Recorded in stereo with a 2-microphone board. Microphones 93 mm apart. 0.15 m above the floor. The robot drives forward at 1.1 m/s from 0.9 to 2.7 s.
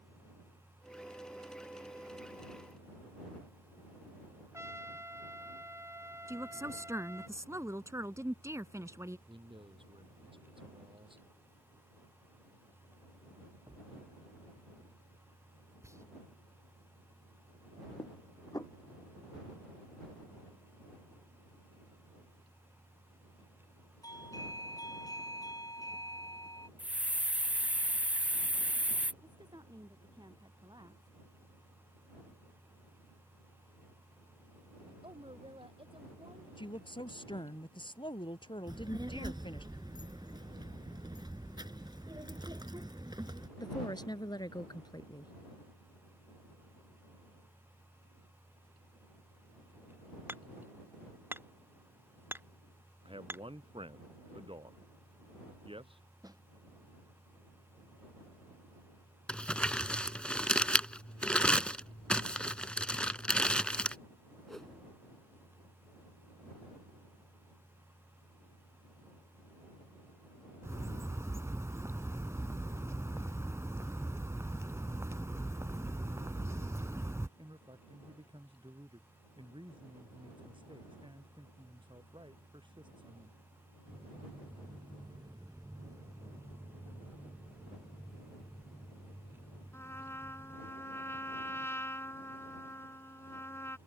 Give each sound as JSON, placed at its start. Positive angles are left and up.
{"t": 4.5, "sound": "a trumpet", "side_deg": -30}
{"t": 6.3, "sound": "a woman speaking", "side_deg": -35}
{"t": 9.3, "sound": "a man speaking", "side_deg": -70}
{"t": 13.7, "sound": "a thud", "side_deg": -55}
{"t": 15.8, "sound": "whispering", "side_deg": -30}
{"t": 18.0, "sound": "dishes clattering", "side_deg": 40}
{"t": 24.0, "sound": "a doorbell", "side_deg": 40}
{"t": 26.8, "sound": "a hiss", "side_deg": -15}
{"t": 29.2, "sound": "a woman speaking", "side_deg": -45}
{"t": 35.0, "sound": "a woman speaking", "side_deg": -75}
{"t": 36.6, "sound": "a woman speaking", "side_deg": 65}
{"t": 38.7, "sound": "a child speaking", "side_deg": -50}
{"t": 43.6, "sound": "a woman speaking", "side_deg": 50}
{"t": 50.3, "sound": "hammering", "side_deg": -25}
{"t": 53.0, "sound": "a man speaking", "side_deg": -75}
{"t": 56.2, "sound": "a snare drum", "side_deg": -40}
{"t": 59.3, "sound": "crumpling", "side_deg": 10}
{"t": 64.5, "sound": "a whoosh", "side_deg": 5}
{"t": 70.6, "sound": "a bird", "side_deg": -30}
{"t": 77.4, "sound": "a man speaking", "side_deg": -60}
{"t": 83.9, "sound": "footsteps", "side_deg": -70}
{"t": 89.7, "sound": "a trumpet", "side_deg": 30}